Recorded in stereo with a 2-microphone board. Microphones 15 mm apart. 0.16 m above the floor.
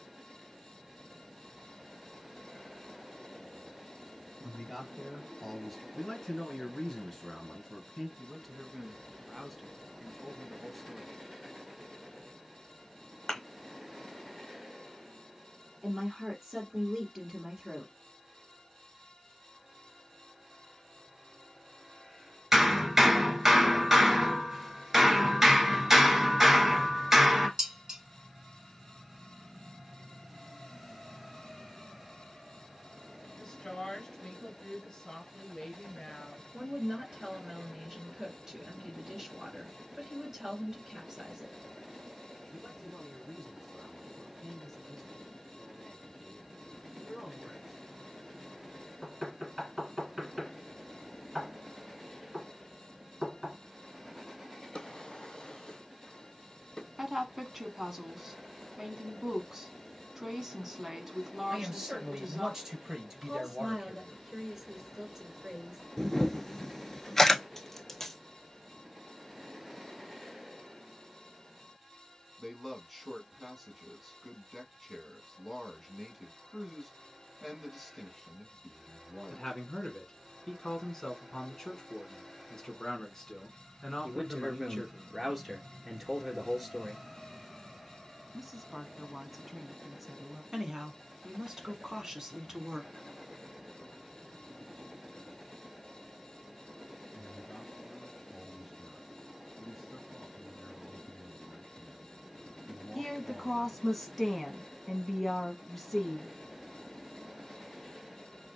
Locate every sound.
4.4 s a man speaking: 5° left (ahead or behind), 2.5 m
5.9 s a man speaking: 20° left (ahead or behind), 2.0 m
8.2 s a man speaking: centre (ahead or behind), 1.1 m
13.3 s a thud: 45° left (ahead or behind), 1.2 m
15.8 s a woman speaking: 15° right (ahead or behind), 2.5 m
22.5 s hammering: 20° right (ahead or behind), 1.6 m
27.6 s dishes clattering: 25° right (ahead or behind), 2.5 m
33.4 s a woman speaking: 30° left (ahead or behind), 1.7 m
36.5 s a woman speaking: 20° right (ahead or behind), 2.5 m
42.5 s a man speaking: 10° left (ahead or behind), 2.5 m
49.0 s knocking: 10° right (ahead or behind), 1.1 m
54.8 s a drawer: 65° left (ahead or behind), 1.2 m
57.0 s a woman speaking: 20° right (ahead or behind), 1.1 m
61.5 s a man speaking: 30° right (ahead or behind), 2.5 m
63.2 s a woman speaking: 20° right (ahead or behind), 2.5 m
66.0 s a camera shutter: 20° left (ahead or behind), 0.8 m
67.6 s a dropped coin: 20° left (ahead or behind), 1.3 m
72.4 s a man speaking: 5° right (ahead or behind), 1.2 m
79.3 s a man speaking: 30° left (ahead or behind), 1.7 m
84.0 s a man speaking: 5° right (ahead or behind), 2 m
88.3 s a woman speaking: 5° right (ahead or behind), 1.1 m
90.5 s a woman speaking: 30° right (ahead or behind), 1.3 m
97.1 s a man speaking: 10° left (ahead or behind), 3 m
103.0 s a woman speaking: 10° left (ahead or behind), 1.0 m